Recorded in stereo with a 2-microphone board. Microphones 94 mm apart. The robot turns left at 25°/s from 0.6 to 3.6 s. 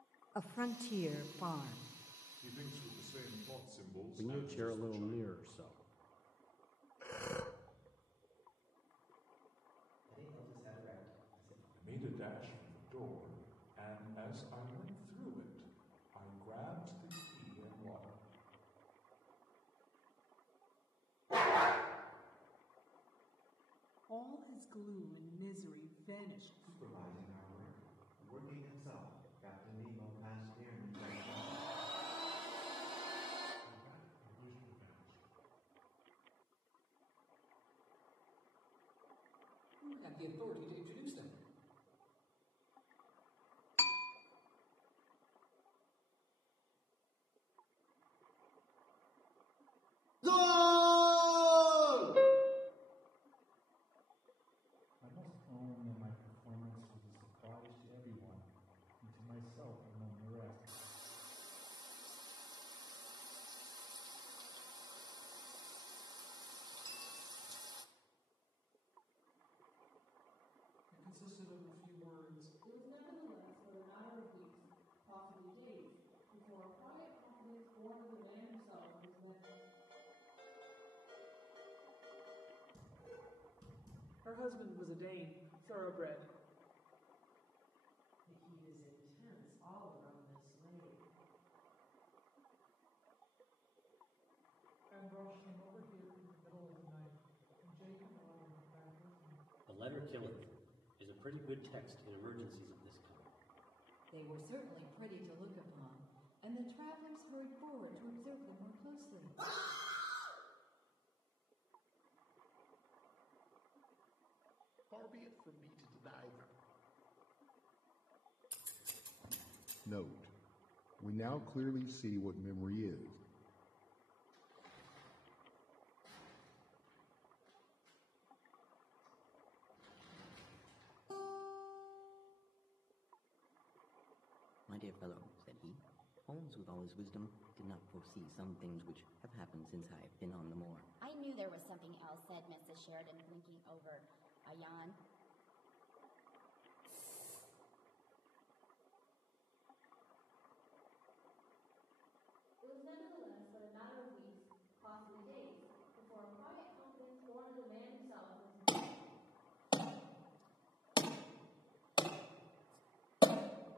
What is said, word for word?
A frontier farm. He thinks with the same plot symbols. Bring your chair a little nearer, so. I think I'll just have it right. I made a dash for the door, and as I went through it, I grabbed the key and water. All his gloom and misery vanished. Supervising our work, working himself, Captain Nemo passed near me. Who had the authority to introduce them? Consisted of a few words. It was nevertheless but a matter of weeks, possibly days, before a quiet confidence born of the man himself was met. Her husband was a Dane, thoroughbred. He is intense all around this lady. And rushed him over here in the middle of the night, and Jacob allowed him back with him. The letter killeth is a pretty good text in emergencies of this kind. They were certainly pretty to look upon, and the travelers hurried forward to observe them more closely. Far be it from me to deny them. Note, we now clearly see what memory is. My dear fellow, said he, Holmes, with all his wisdom, did not foresee some things which have happened since I have been on the moor. I knew there was something else, said Missus Sheridan, blinking over a yawn. It was nevertheless but a matter of weeks, possibly days, before a quiet confidence born of the man himself was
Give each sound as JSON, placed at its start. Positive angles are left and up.
{"t": 0.3, "sound": "a woman speaking", "azimuth_deg": 25, "distance_m": 0.8}
{"t": 2.4, "sound": "a man speaking", "side_deg": -20, "distance_m": 3.0}
{"t": 4.2, "sound": "a man speaking", "side_deg": 15, "distance_m": 0.6}
{"t": 7.0, "sound": "breathing", "side_deg": 25, "distance_m": 0.6}
{"t": 10.1, "sound": "a man speaking", "side_deg": -80, "distance_m": 4.5}
{"t": 11.8, "sound": "a man speaking", "side_deg": -80, "distance_m": 3.5}
{"t": 17.1, "sound": "a clink", "side_deg": -75, "distance_m": 3.5}
{"t": 21.3, "sound": "a dog barking", "side_deg": -55, "distance_m": 6.0}
{"t": 24.1, "sound": "a woman speaking", "side_deg": 40, "distance_m": 1.1}
{"t": 26.6, "sound": "a man speaking", "side_deg": -45, "distance_m": 4.0}
{"t": 30.9, "sound": "a blender", "side_deg": -75, "distance_m": 3.5}
{"t": 33.6, "sound": "a man speaking", "side_deg": -65, "distance_m": 6.5}
{"t": 39.8, "sound": "a man speaking", "side_deg": -70, "distance_m": 3.5}
{"t": 43.8, "sound": "a bell", "side_deg": 25, "distance_m": 0.8}
{"t": 50.2, "sound": "a shout", "side_deg": -45, "distance_m": 2.5}
{"t": 52.2, "sound": "a piano", "side_deg": -15, "distance_m": 0.6}
{"t": 55.0, "sound": "a man speaking", "side_deg": -45, "distance_m": 2.0}
{"t": 60.7, "sound": "frying", "side_deg": -50, "distance_m": 1.0}
{"t": 66.8, "sound": "a bell", "side_deg": -70, "distance_m": 5.0}
{"t": 70.9, "sound": "a woman speaking", "side_deg": -45, "distance_m": 6.5}
{"t": 72.6, "sound": "a woman speaking", "side_deg": -60, "distance_m": 8.0}
{"t": 79.4, "sound": "a ringtone", "side_deg": -75, "distance_m": 5.5}
{"t": 82.7, "sound": "dishes clattering", "side_deg": -45, "distance_m": 8.0}
{"t": 84.2, "sound": "a woman speaking", "side_deg": -50, "distance_m": 2.5}
{"t": 88.3, "sound": "a woman speaking", "side_deg": -60, "distance_m": 8.0}
{"t": 94.9, "sound": "a woman speaking", "side_deg": -15, "distance_m": 3.5}
{"t": 99.7, "sound": "a man speaking", "side_deg": -65, "distance_m": 2.0}
{"t": 104.1, "sound": "a woman speaking", "side_deg": -75, "distance_m": 1.8}
{"t": 109.4, "sound": "a scream", "side_deg": -60, "distance_m": 4.0}
{"t": 114.9, "sound": "a man speaking", "side_deg": -5, "distance_m": 1.8}
{"t": 118.5, "sound": "scissors", "side_deg": -55, "distance_m": 2.5}
{"t": 119.8, "sound": "a man speaking", "side_deg": 25, "distance_m": 0.5}
{"t": 124.3, "sound": "crumpling", "side_deg": -50, "distance_m": 7.0}
{"t": 131.1, "sound": "a guitar", "side_deg": -60, "distance_m": 3.0}
{"t": 134.7, "sound": "a man speaking", "side_deg": 15, "distance_m": 0.6}
{"t": 141.0, "sound": "a woman speaking", "side_deg": -70, "distance_m": 0.9}
{"t": 146.9, "sound": "a hiss", "side_deg": -45, "distance_m": 7.0}
{"t": 152.6, "sound": "a woman speaking", "side_deg": -80, "distance_m": 5.0}
{"t": 158.7, "sound": "an alarm", "side_deg": 60, "distance_m": 1.2}